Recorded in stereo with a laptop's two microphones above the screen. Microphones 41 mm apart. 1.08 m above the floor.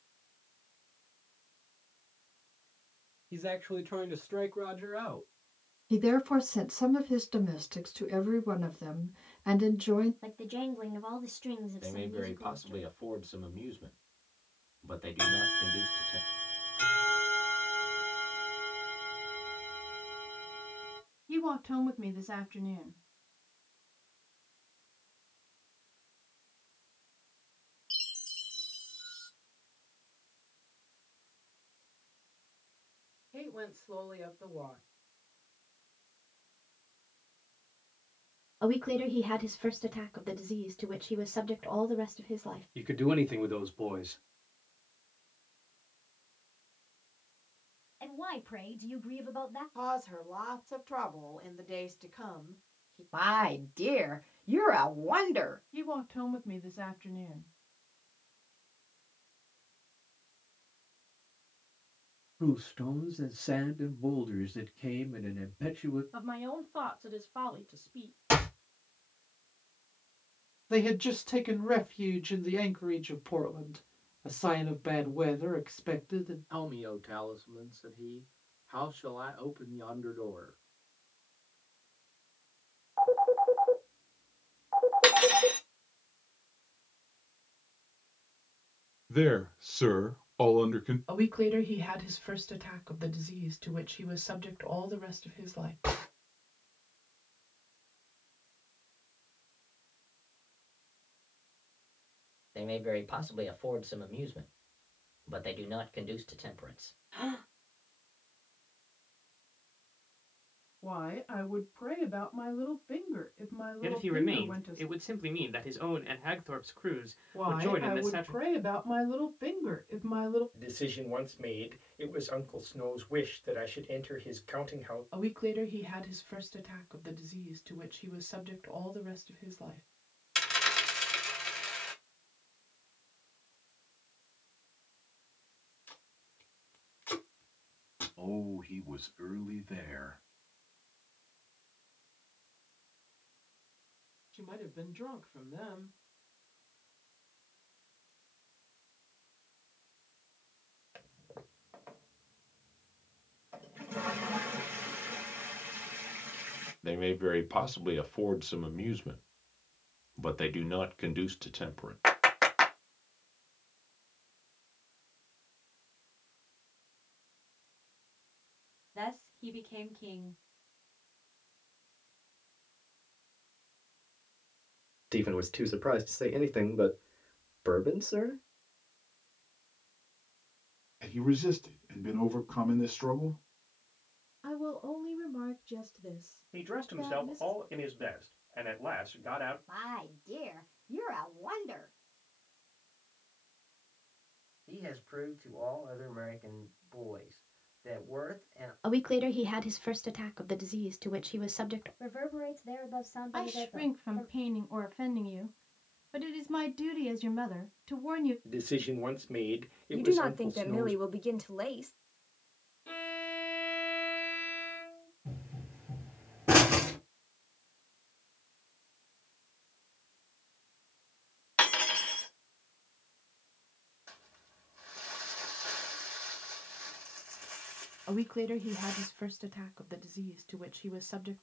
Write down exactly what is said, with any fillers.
He's actually trying to strike Roger out. He therefore sent some of his domestics to every one of them, and enjoined, like the jangling of all the strings of they some may very possibly instrument. Afford some amusement, but they do not conduce to temper. He walked home with me this afternoon. Kate went slowly up the walk. A week later, he had his first attack of the disease to which he was subject all the rest of his life. You could do anything with those boys. And why, pray, do you grieve about that? Cause her lots of trouble in the days to come. He... My dear, you're a wonder. He walked home with me this afternoon. Through stones and sand and boulders that came in an impetuous... Of my own thoughts it is folly to speak. They had just taken refuge in the anchorage of Portland. A sign of bad weather expected. And... Tell me, O talisman, said he, how shall I open yonder door? There, sir, all under con... A week later he had his first attack of the disease to which he was subject all the rest of his life. They may very possibly afford some amusement, but they do not conduce to temperance. Why, I would pray about my little finger if my little Yet if he finger remained, went to... it would simply mean that his own and Hagthorpe's crews Why, would join in this... Why, I would pray about my little finger if my little... The decision once made, it was Uncle Snow's wish that I should enter his counting house. A week later he had his first attack of the disease to which he was subject all the rest of his life. Oh, he was early there. She might have been drunk from them. They may very possibly afford some amusement, but they do not conduce to temperance. Thus he became king. Stephen was too surprised to say anything but, "Bourbon, sir?" Had he resisted and been overcome in this struggle? I will only remark just this. He dressed himself Missus all in his best, and at last got out. My dear, you're a wonder. He has proved to all other American boys that worth and... A week later he had his first attack of the disease to which he was subject. Reverberates there above sound. I shrink from or... paining or offending you, but it is my duty as your mother to warn you. The decision once made, it you was do not think that Snow's... Millie will begin to lace. A week later he had his first attack of the disease to which he was subject.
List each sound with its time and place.
3.3 s a man speaking: 55° right (ahead or behind), 0.9 m; by 5.3 s 45° right (ahead or behind), 1.8 m
5.9 s a woman speaking: 25° right (ahead or behind), 1.3 m
10.2 s a woman speaking: 85° right, 1.6 m
11.8 s a man speaking: 70° right (ahead or behind), 1.9 m
15.2 s a bell: 40° left (ahead or behind), 0.7 m
21.3 s a woman speaking: 70° right (ahead or behind), 1.7 m
27.9 s a chime: 15° left (ahead or behind), 0.8 m
33.3 s a woman speaking: 70° right (ahead or behind), 2.0 m
38.6 s a woman speaking: 25° right (ahead or behind), 0.9 m
42.8 s a man speaking: 30° right (ahead or behind), 0.9 m
48.0 s a woman speaking: 50° left (ahead or behind), 1.0 m
49.8 s a woman speaking: 5° left (ahead or behind), 0.9 m
53.1 s a woman speaking: 50° right (ahead or behind), 0.9 m
55.7 s a woman speaking: 30° left (ahead or behind), 0.7 m
62.4 s a man speaking: 10° left (ahead or behind), 0.6 m
66.1 s a woman speaking: 80° right, 1.0 m
68.3 s a clap: 55° right (ahead or behind), 1.4 m
70.7 s a man speaking: 25° left (ahead or behind), 0.7 m
76.5 s a man speaking: 80° right, 1.9 m
83.0 s a phone ringing: 75° right (ahead or behind), 1.0 m
85.0 s cutlery clinking: 25° right (ahead or behind), 0.6 m
89.1 s a man speaking: 5° right (ahead or behind), 0.6 m
91.1 s a woman speaking: 45° right (ahead or behind), 1.8 m
95.8 s a gunshot: 60° right (ahead or behind), 2 m
102.5 s a man speaking: 50° right (ahead or behind), 1.8 m
107.1 s a gasp: 35° right (ahead or behind), 0.7 m
110.8 s a woman speaking: 35° left (ahead or behind), 0.7 m
113.8 s a man speaking: 45° right (ahead or behind), 1.0 m
117.3 s a woman speaking: 75° right (ahead or behind), 2 m
120.5 s a man speaking: 70° right (ahead or behind), 2 m
125.1 s a woman speaking: 50° right (ahead or behind), 1.4 m
130.3 s a dropped coin: 5° left (ahead or behind), 1.0 m
135.9 s tape being pulled: 45° left (ahead or behind), 0.7 m
138.2 s a man speaking: 40° right (ahead or behind), 0.9 m
144.3 s a woman speaking: 25° right (ahead or behind), 1.9 m
150.9 s a toilet flushing: 55° right (ahead or behind), 0.6 m
156.8 s a man speaking: centre (ahead or behind), 0.6 m
162.0 s a clap: centre (ahead or behind), 0.8 m
168.9 s a woman speaking: 70° right (ahead or behind), 2 m
175.1 s a man speaking: 45° right (ahead or behind), 1.3 m
181.0 s a man speaking: 35° right (ahead or behind), 1.5 m
184.4 s a woman speaking: 20° right (ahead or behind), 1.9 m
186.5 s a man speaking: 70° right (ahead or behind), 1.4 m
189.7 s a woman speaking: 80° right, 0.9 m
194.7 s a man speaking: 65° right (ahead or behind), 1.6 m
198.8 s a woman speaking: 25° right (ahead or behind), 0.6 m
202.0 s a woman speaking: 75° left (ahead or behind), 0.7 m
203.3 s a woman speaking: 20° right (ahead or behind), 1.1 m
208.4 s a man speaking: 40° right (ahead or behind), 1.0 m
209.9 s a woman speaking: 10° right (ahead or behind), 0.6 m
212.9 s a violin: 40° left (ahead or behind), 0.5 m
215.2 s a pop: 80° right, 1.4 m
221.6 s cutlery clinking: 30° left (ahead or behind), 0.7 m
224.1 s crumpling: 80° right, 1.4 m
228.1 s a woman speaking: 60° right (ahead or behind), 0.6 m